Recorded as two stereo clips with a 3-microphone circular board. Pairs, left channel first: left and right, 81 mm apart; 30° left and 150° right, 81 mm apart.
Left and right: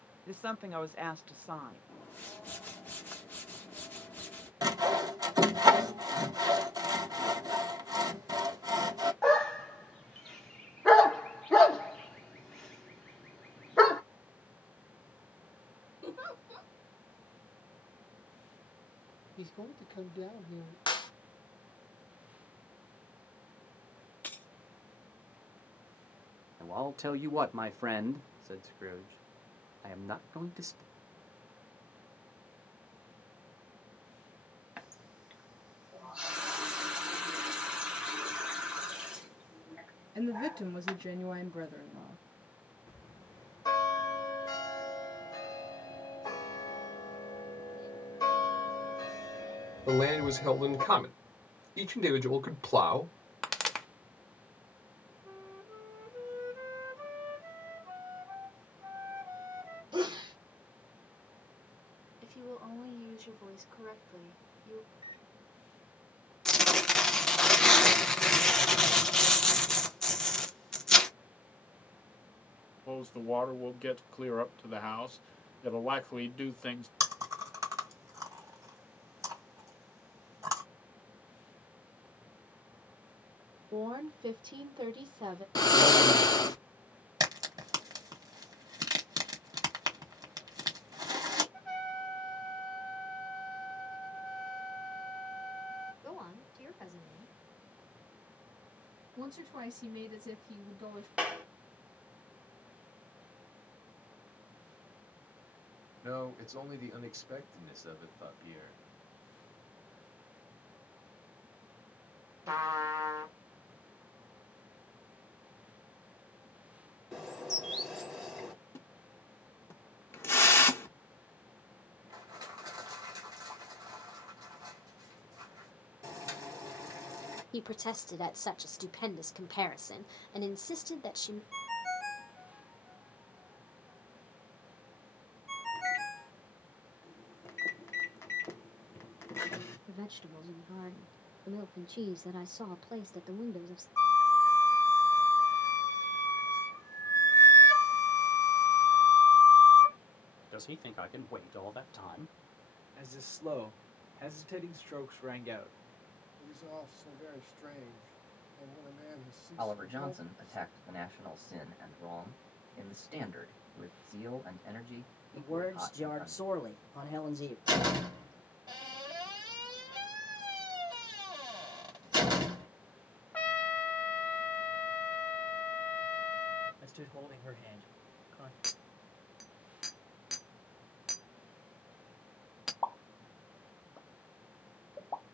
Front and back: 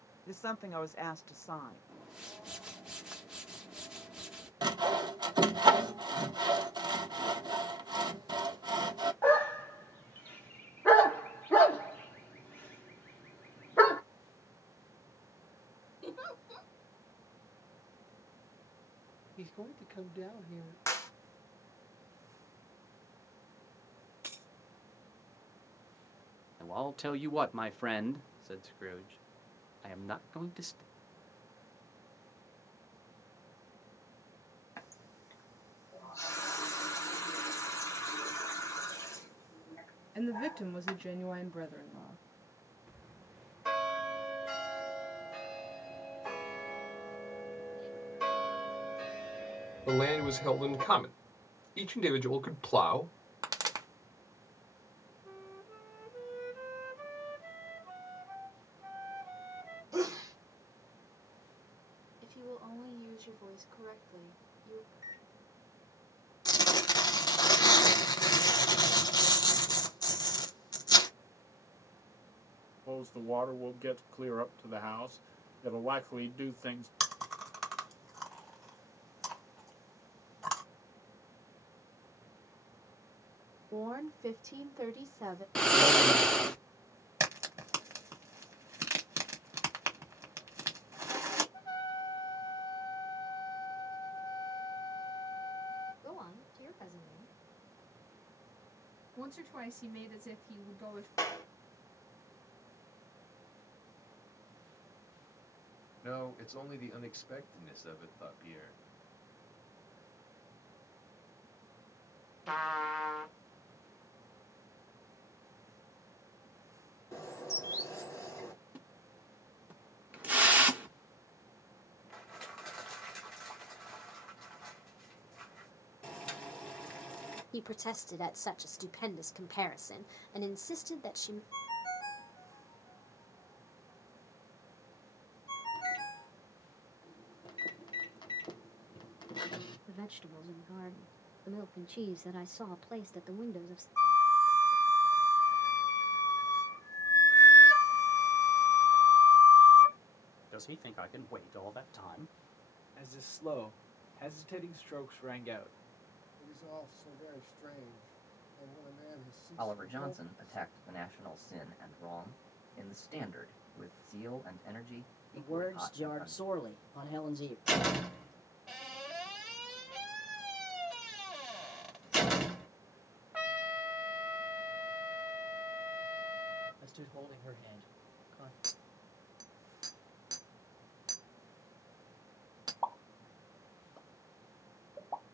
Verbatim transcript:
It is something I was asked to sign. He's going to come down here. Well, I'll tell you what, my friend, said Scrooge. I am not going to stay. And the victim was a genuine brother-in-law. The land was held in common. Each individual could plow, if you will only use your voice correctly, you suppose the water will get clear up to the house. It'll likely do things. Born fifteen thirty-seven. Go on to your cousin name. Once or twice he made as if he would go with. No, it's only the unexpectedness of it, thought Pierre. He protested at such a stupendous comparison, and insisted that she... The vegetables in the garden, the milk and cheese that I saw placed at the windows of... Does he think I can wait all that time? As his slow, hesitating strokes rang out. It is all so very strange, and when a man has ceased... Oliver Johnson attacked the national sin and wrong in The Standard with zeal and energy. The words jarred sorely on Helen's ear. I stood holding her hand, crying.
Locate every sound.
0.3 s a woman speaking: 20° right, 0.6 m
1.9 s a whoosh: 135° left, 0.9 m
4.6 s sawing: 130° right, 0.6 m
9.2 s a dog barking: 20° left, 0.8 m
16.0 s a giggle: 50° right, 1.3 m
19.4 s a man speaking: 100° left, 0.9 m
20.9 s a clap: 80° left, 0.6 m
24.2 s keys jangling: 160° left, 0.5 m
26.6 s a man speaking: 60° right, 0.6 m
34.8 s a running tap: 15° right, 0.8 m
40.1 s a woman speaking: 60° right, 1.5 m
42.9 s a bell: 125° left, 0.8 m
49.9 s a man speaking: 45° right, 1.2 m
53.4 s a pop: straight behind, 0.8 m
55.2 s a flute: 85° right, 1.1 m
59.9 s a sneeze: 105° right, 0.7 m
62.2 s a woman speaking: 170° right, 0.9 m
64.9 s a microwave: 110° right, 0.8 m
66.5 s tearing paper: 10° left, 0.6 m
72.9 s a man speaking: 170° left, 0.9 m
77.0 s chewing: 55° right, 1.6 m
83.7 s a woman speaking: 100° right, 0.7 m
85.5 s snoring: 110° left, 0.6 m
87.2 s a crack: 105° right, 1.1 m
91.5 s a trumpet: 10° left, 1.1 m
96.0 s a woman speaking: straight ahead, 1.3 m
99.2 s a woman speaking: 85° right, 1.2 m
101.2 s a clap: 15° right, 1.1 m
106.0 s a man speaking: 40° right, 1.2 m
112.5 s a trumpet: 60° right, 0.8 m
117.1 s a bird: 5° right, 1.5 m
118.8 s a splash: 145° left, 0.7 m
122.1 s crushing: 55° right, 1.1 m
126.0 s boiling: 45° right, 1.5 m
127.5 s a woman speaking: 70° left, 0.5 m
131.5 s a ringtone: straight ahead, 0.6 m
135.7 s a microwave: 35° left, 0.7 m
139.9 s a woman speaking: 75° right, 0.9 m
144.0 s a flute: 60° left, 0.5 m
150.5 s a man speaking: 65° left, 0.7 m
153.0 s a man speaking: 30° right, 1.1 m
156.4 s a man speaking: 5° right, 1.3 m
159.6 s a man speaking: 25° right, 1.2 m
165.3 s a man speaking: 40° left, 0.6 m
167.7 s a door slam: 60° right, 1.4 m
173.3 s a trumpet: 150° left, 0.6 m
176.8 s a man speaking: 150° right, 1.0 m
178.6 s a clink: 175° right, 0.5 m
182.8 s a pop: 115° left, 0.6 m